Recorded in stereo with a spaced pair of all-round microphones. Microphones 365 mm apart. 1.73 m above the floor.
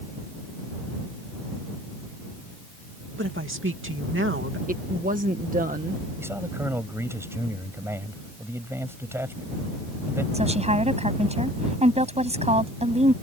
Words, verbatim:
But if I speak to you now about... It wasn't done. He saw the colonel greet his junior in command of the advanced detachment. Then... So she hired a carpenter and built what is called a lean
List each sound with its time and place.
3.2 s a woman speaking: 35° right (ahead or behind)
4.7 s a woman speaking: 20° right (ahead or behind)
6.2 s a man speaking: 5° right (ahead or behind)
10.3 s a woman speaking: 15° right (ahead or behind)